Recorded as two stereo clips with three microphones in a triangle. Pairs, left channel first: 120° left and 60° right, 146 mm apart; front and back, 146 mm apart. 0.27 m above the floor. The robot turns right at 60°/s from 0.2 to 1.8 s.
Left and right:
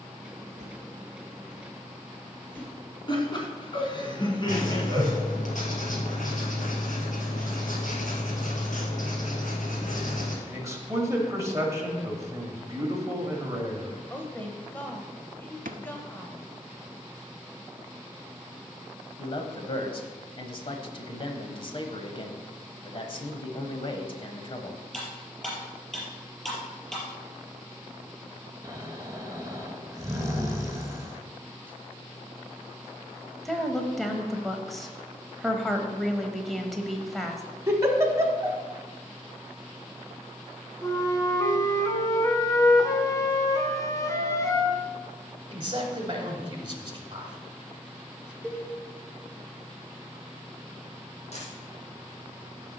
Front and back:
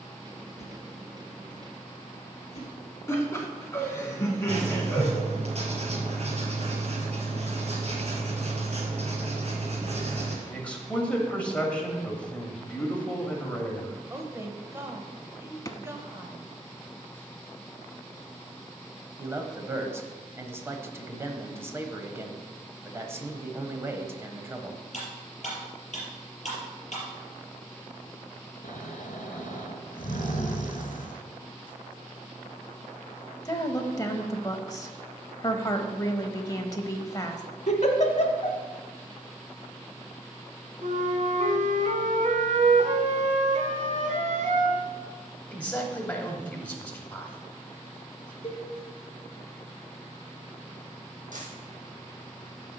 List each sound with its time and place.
0.6 s a whoosh: 30° right, 2 m; by 2.7 s 40° left, 2 m
3.1 s laughter: 70° left, 2.5 m
4.5 s writing: 140° left, 2.5 m
10.5 s a man speaking: 65° right, 1.3 m
14.1 s a woman speaking: 165° left, 0.9 m
15.7 s a drawer: 60° right, 0.6 m
19.2 s a man speaking: 120° left, 1.1 m
24.9 s cutlery clinking: 35° left, 4.5 m
28.6 s snoring: 5° left, 1.3 m
33.5 s a woman speaking: 30° left, 1.0 m
37.7 s a giggle: 5° left, 1.1 m
40.8 s a flute: 175° right, 1.2 m
45.5 s a man speaking: 70° right, 1.4 m
48.4 s a cowbell: 45° left, 2.5 m
51.3 s a dropped coin: 160° left, 3 m